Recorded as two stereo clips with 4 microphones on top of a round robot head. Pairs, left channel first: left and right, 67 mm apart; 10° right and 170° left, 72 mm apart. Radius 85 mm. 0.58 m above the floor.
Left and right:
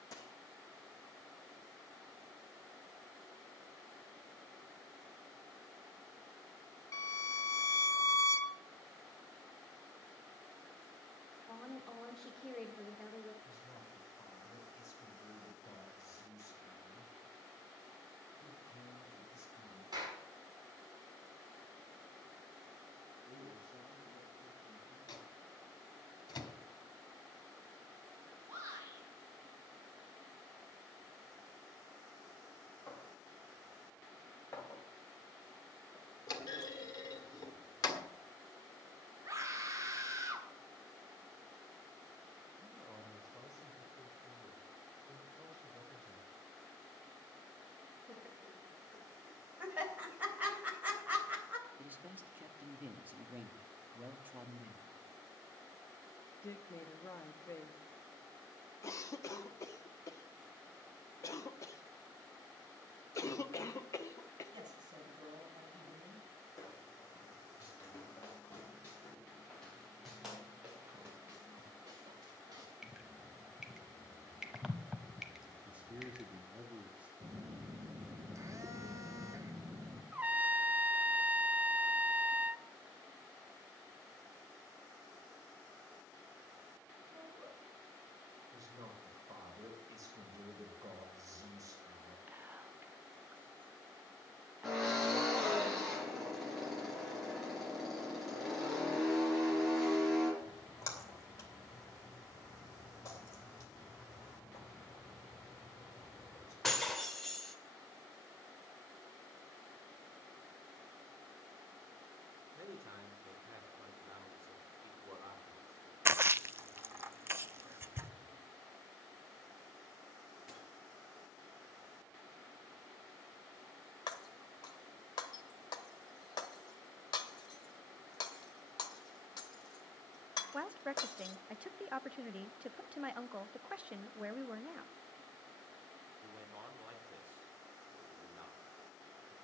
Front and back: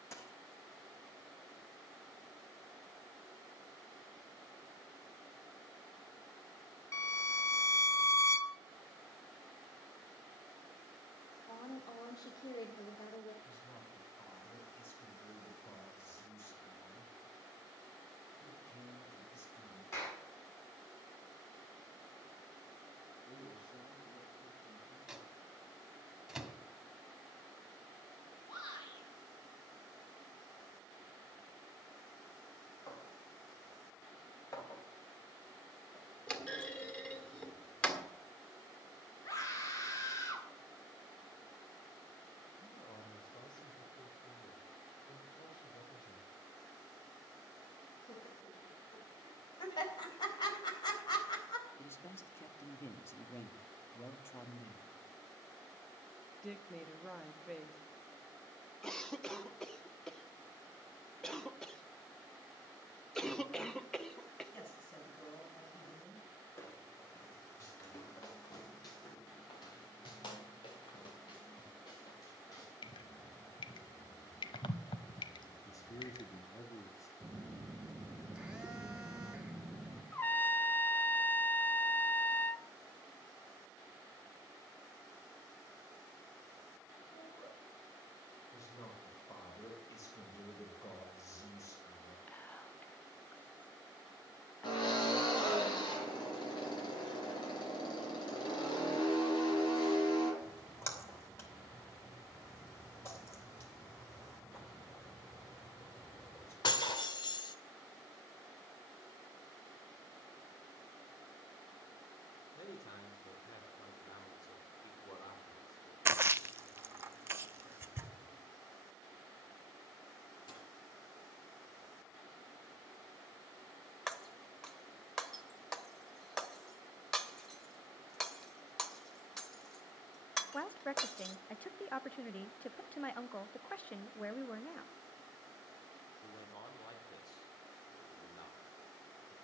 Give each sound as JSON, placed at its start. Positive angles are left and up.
{"t": 0.1, "sound": "a dropped coin", "azimuth_deg": 40, "distance_m": 2.0}
{"t": 6.9, "sound": "a violin", "azimuth_deg": 40, "distance_m": 0.6}
{"t": 11.5, "sound": "a woman speaking", "azimuth_deg": 5, "distance_m": 1.4}
{"t": 13.4, "sound": "a man speaking", "azimuth_deg": 40, "distance_m": 5.0}
{"t": 19.9, "sound": "a clap", "azimuth_deg": -65, "distance_m": 5.5}
{"t": 23.2, "sound": "a man speaking", "azimuth_deg": -20, "distance_m": 9.5}
{"t": 25.1, "sound": "a microwave", "azimuth_deg": 85, "distance_m": 2.0}
{"t": 28.5, "sound": "a shout", "azimuth_deg": -35, "distance_m": 5.0}
{"t": 32.9, "sound": "a clink", "azimuth_deg": 30, "distance_m": 2.0}
{"t": 36.3, "sound": "a clunk", "azimuth_deg": 65, "distance_m": 2.5}
{"t": 39.2, "sound": "a scream", "azimuth_deg": -45, "distance_m": 1.7}
{"t": 42.6, "sound": "a man speaking", "azimuth_deg": -5, "distance_m": 2.5}
{"t": 48.1, "sound": "laughter", "azimuth_deg": -20, "distance_m": 3.5}
{"t": 51.8, "sound": "a man speaking", "azimuth_deg": -40, "distance_m": 1.3}
{"t": 56.4, "sound": "a woman speaking", "azimuth_deg": 75, "distance_m": 0.8}
{"t": 58.8, "sound": "a cough", "azimuth_deg": 70, "distance_m": 1.3}
{"t": 64.5, "sound": "a man speaking", "azimuth_deg": -70, "distance_m": 4.5}
{"t": 66.6, "sound": "footsteps", "azimuth_deg": 45, "distance_m": 7.0}
{"t": 72.8, "sound": "dripping", "azimuth_deg": -5, "distance_m": 0.6}
{"t": 75.7, "sound": "a man speaking", "azimuth_deg": -25, "distance_m": 1.3}
{"t": 77.2, "sound": "a phone buzzing", "azimuth_deg": -110, "distance_m": 1.7}
{"t": 80.1, "sound": "a trumpet", "azimuth_deg": -45, "distance_m": 0.6}
{"t": 87.1, "sound": "laughter", "azimuth_deg": 5, "distance_m": 7.0}
{"t": 88.5, "sound": "a man speaking", "azimuth_deg": -55, "distance_m": 2.5}
{"t": 92.3, "sound": "whispering", "azimuth_deg": -55, "distance_m": 0.6}
{"t": 94.6, "sound": "a drill", "azimuth_deg": 0, "distance_m": 4.0}
{"t": 100.4, "sound": "a splash", "azimuth_deg": 45, "distance_m": 3.0}
{"t": 106.6, "sound": "breaking glass", "azimuth_deg": 5, "distance_m": 1.1}
{"t": 112.5, "sound": "a man speaking", "azimuth_deg": -40, "distance_m": 1.7}
{"t": 116.0, "sound": "a splash", "azimuth_deg": -140, "distance_m": 0.6}
{"t": 120.5, "sound": "a dropped coin", "azimuth_deg": -5, "distance_m": 4.0}
{"t": 124.1, "sound": "breaking glass", "azimuth_deg": 75, "distance_m": 1.3}
{"t": 130.5, "sound": "a woman speaking", "azimuth_deg": -45, "distance_m": 0.6}
{"t": 136.2, "sound": "a man speaking", "azimuth_deg": -25, "distance_m": 1.8}